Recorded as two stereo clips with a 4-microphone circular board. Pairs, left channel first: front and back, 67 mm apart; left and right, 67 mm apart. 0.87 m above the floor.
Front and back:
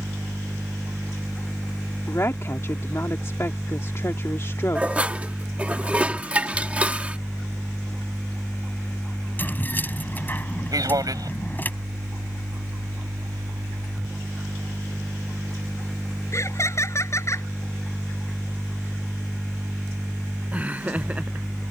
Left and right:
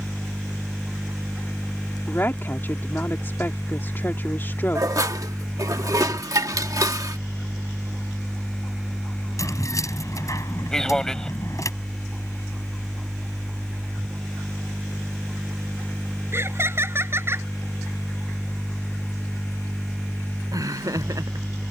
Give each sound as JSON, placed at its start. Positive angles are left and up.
{"t": 2.1, "sound": "a woman speaking", "azimuth_deg": 40}
{"t": 4.8, "sound": "dishes clattering", "azimuth_deg": -110}
{"t": 9.4, "sound": "keys jangling", "azimuth_deg": 60}
{"t": 10.7, "sound": "a man speaking", "azimuth_deg": 170}
{"t": 16.3, "sound": "laughter", "azimuth_deg": -40}
{"t": 20.5, "sound": "laughter", "azimuth_deg": -115}